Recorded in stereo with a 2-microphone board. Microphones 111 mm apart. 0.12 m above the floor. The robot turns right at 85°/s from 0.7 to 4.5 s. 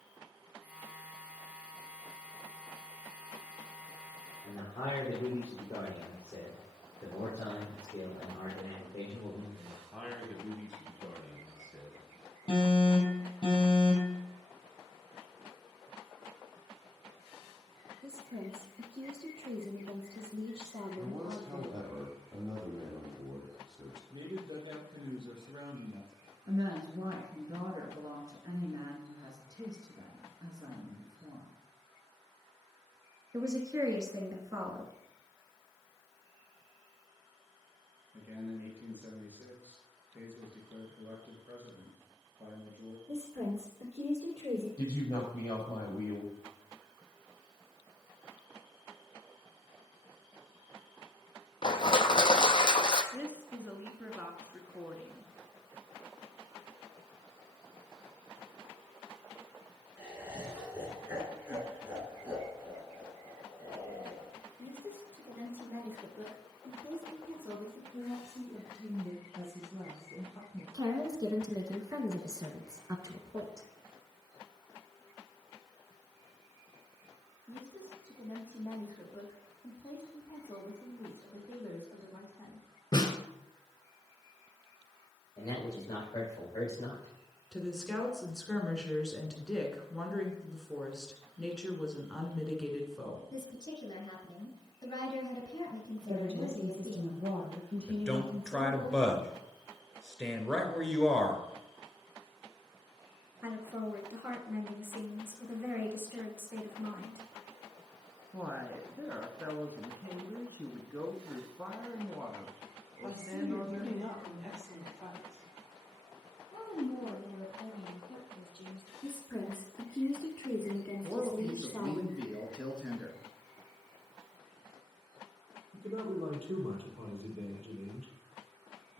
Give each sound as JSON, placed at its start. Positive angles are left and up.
{"t": 4.4, "sound": "a man speaking", "side_deg": 35, "distance_m": 4.0}
{"t": 9.6, "sound": "a man speaking", "side_deg": -15, "distance_m": 2.0}
{"t": 12.5, "sound": "an alarm", "side_deg": 40, "distance_m": 4.0}
{"t": 18.0, "sound": "a woman speaking", "side_deg": -55, "distance_m": 1.9}
{"t": 21.0, "sound": "a man speaking", "side_deg": -40, "distance_m": 3.0}
{"t": 24.1, "sound": "a man speaking", "side_deg": -45, "distance_m": 1.9}
{"t": 26.5, "sound": "a woman speaking", "side_deg": -40, "distance_m": 1.8}
{"t": 33.3, "sound": "a woman speaking", "side_deg": -30, "distance_m": 1.5}
{"t": 38.1, "sound": "a man speaking", "side_deg": -15, "distance_m": 3.0}
{"t": 43.1, "sound": "a woman speaking", "side_deg": -65, "distance_m": 3.0}
{"t": 44.8, "sound": "a man speaking", "side_deg": 35, "distance_m": 5.0}
{"t": 51.6, "sound": "crushing", "side_deg": 50, "distance_m": 0.8}
{"t": 53.1, "sound": "a woman speaking", "side_deg": -15, "distance_m": 1.2}
{"t": 60.0, "sound": "laughter", "side_deg": -20, "distance_m": 1.7}
{"t": 64.6, "sound": "a woman speaking", "side_deg": -20, "distance_m": 2.5}
{"t": 67.9, "sound": "a woman speaking", "side_deg": 5, "distance_m": 3.0}
{"t": 70.7, "sound": "a woman speaking", "side_deg": -30, "distance_m": 1.3}
{"t": 77.5, "sound": "a woman speaking", "side_deg": 20, "distance_m": 4.5}
{"t": 82.9, "sound": "a snare drum", "side_deg": 40, "distance_m": 1.2}
{"t": 85.4, "sound": "a man speaking", "side_deg": 35, "distance_m": 5.0}
{"t": 87.5, "sound": "a woman speaking", "side_deg": 0, "distance_m": 1.7}
{"t": 93.3, "sound": "a woman speaking", "side_deg": 40, "distance_m": 2.0}
{"t": 96.1, "sound": "a woman speaking", "side_deg": -65, "distance_m": 2.5}
{"t": 97.9, "sound": "a man speaking", "side_deg": 0, "distance_m": 1.5}
{"t": 103.4, "sound": "a woman speaking", "side_deg": -20, "distance_m": 1.6}
{"t": 108.3, "sound": "a woman speaking", "side_deg": -15, "distance_m": 1.1}
{"t": 113.0, "sound": "a woman speaking", "side_deg": -5, "distance_m": 3.5}
{"t": 116.5, "sound": "a woman speaking", "side_deg": 50, "distance_m": 3.5}
{"t": 119.0, "sound": "a woman speaking", "side_deg": 20, "distance_m": 1.3}
{"t": 121.0, "sound": "a man speaking", "side_deg": -10, "distance_m": 1.7}
{"t": 125.7, "sound": "a man speaking", "side_deg": -65, "distance_m": 3.0}